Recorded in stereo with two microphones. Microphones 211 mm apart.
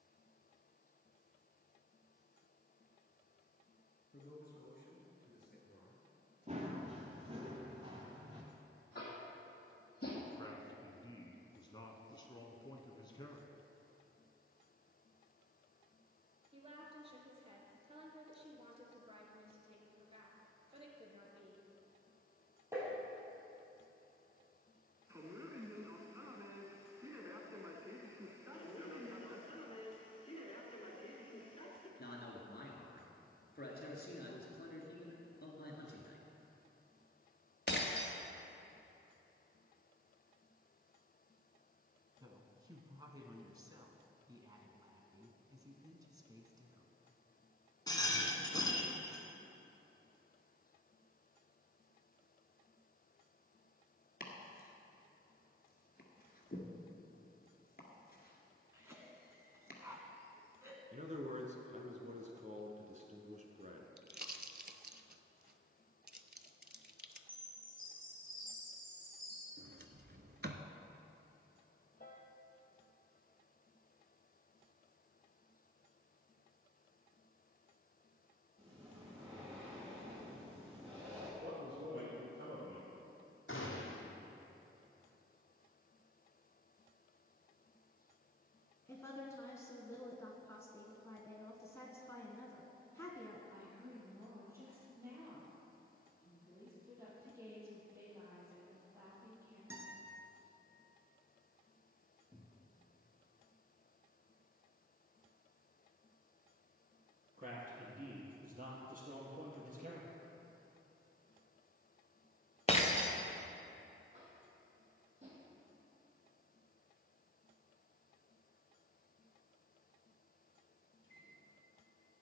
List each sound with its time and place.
4.1 s a man speaking: 50° left (ahead or behind), 2.5 m; by 6.0 s 45° left (ahead or behind), 3 m
6.5 s running footsteps: 30° right (ahead or behind), 2 m; by 8.4 s 20° right (ahead or behind), 3 m
8.9 s tapping: 50° left (ahead or behind), 2.5 m
10.3 s a man speaking: 20° left (ahead or behind), 1.3 m
16.5 s a woman speaking: 30° right (ahead or behind), 2 m
22.7 s tapping: 15° right (ahead or behind), 4.5 m
25.1 s a man speaking: 15° right (ahead or behind), 1.1 m
28.5 s a man speaking: 25° left (ahead or behind), 2.0 m
32.0 s a man speaking: 50° left (ahead or behind), 1.9 m
37.7 s breaking glass: 55° left (ahead or behind), 2.5 m
42.2 s a woman speaking: 20° right (ahead or behind), 1.2 m
47.9 s a rattle: 20° left (ahead or behind), 1.5 m
54.2 s chopping: 45° left (ahead or behind), 1.6 m
58.7 s a cough: 15° right (ahead or behind), 1.5 m
60.9 s a man speaking: 35° right (ahead or behind), 1.4 m
64.0 s a pop: 50° right (ahead or behind), 0.6 m
67.3 s a chime: 40° right (ahead or behind), 3 m
69.6 s a sliding door: 50° right (ahead or behind), 0.7 m
72.0 s a piano: 45° left (ahead or behind), 1.4 m
78.6 s breathing: 25° right (ahead or behind), 4 m
81.4 s a man speaking: 60° right (ahead or behind), 3.5 m
83.5 s a gunshot: 70° left (ahead or behind), 2.0 m
88.9 s a woman speaking: 15° left (ahead or behind), 1.3 m
93.5 s a woman speaking: 15° right (ahead or behind), 4.5 m
99.7 s a guitar: 10° right (ahead or behind), 2 m
102.3 s a cupboard door: 5° right (ahead or behind), 2.0 m
107.4 s a man speaking: 40° right (ahead or behind), 3.5 m
112.7 s breaking glass: 30° left (ahead or behind), 1.7 m
114.1 s tapping: 30° right (ahead or behind), 3.5 m
121.0 s a microwave: 60° left (ahead or behind), 2.5 m